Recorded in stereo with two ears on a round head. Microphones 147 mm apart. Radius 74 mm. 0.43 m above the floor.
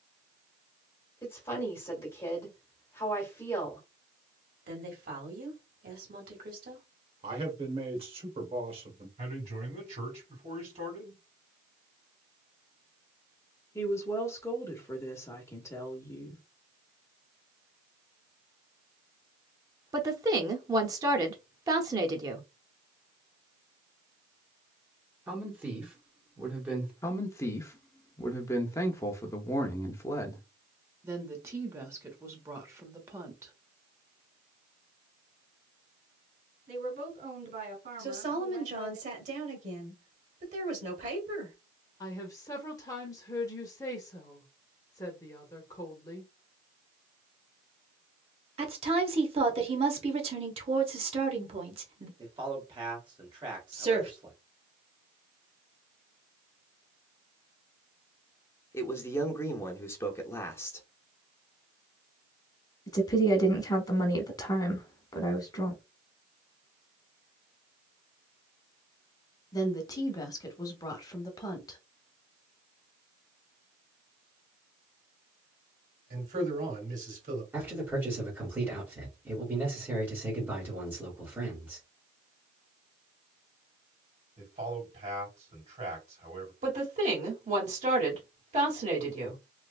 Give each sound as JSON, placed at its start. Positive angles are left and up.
{"t": 1.2, "sound": "a woman speaking", "side_deg": 15, "distance_m": 1.9}
{"t": 4.7, "sound": "a woman speaking", "side_deg": -65, "distance_m": 1.8}
{"t": 7.2, "sound": "a man speaking", "side_deg": -35, "distance_m": 1.4}
{"t": 9.2, "sound": "a man speaking", "side_deg": -45, "distance_m": 2.5}
{"t": 13.8, "sound": "a woman speaking", "side_deg": 20, "distance_m": 1.1}
{"t": 19.9, "sound": "a woman speaking", "side_deg": -25, "distance_m": 0.7}
{"t": 25.3, "sound": "a man speaking", "side_deg": -10, "distance_m": 1.4}
{"t": 27.0, "sound": "a man speaking", "side_deg": 20, "distance_m": 0.7}
{"t": 31.0, "sound": "a woman speaking", "side_deg": -15, "distance_m": 1.1}
{"t": 36.7, "sound": "a woman speaking", "side_deg": -60, "distance_m": 2.0}
{"t": 38.0, "sound": "a woman speaking", "side_deg": -50, "distance_m": 1.6}
{"t": 42.0, "sound": "a woman speaking", "side_deg": 25, "distance_m": 0.8}
{"t": 48.6, "sound": "a woman speaking", "side_deg": -40, "distance_m": 1.1}
{"t": 52.2, "sound": "a man speaking", "side_deg": -30, "distance_m": 1.7}
{"t": 53.7, "sound": "a woman speaking", "side_deg": -40, "distance_m": 1.1}
{"t": 58.7, "sound": "a man speaking", "side_deg": 15, "distance_m": 0.8}
{"t": 62.9, "sound": "a woman speaking", "side_deg": 25, "distance_m": 1.0}
{"t": 69.5, "sound": "a woman speaking", "side_deg": 25, "distance_m": 0.9}
{"t": 76.1, "sound": "a man speaking", "side_deg": -50, "distance_m": 2.0}
{"t": 77.5, "sound": "a man speaking", "side_deg": -15, "distance_m": 1.6}
{"t": 84.4, "sound": "a man speaking", "side_deg": -45, "distance_m": 2.5}
{"t": 86.6, "sound": "a woman speaking", "side_deg": -45, "distance_m": 2.0}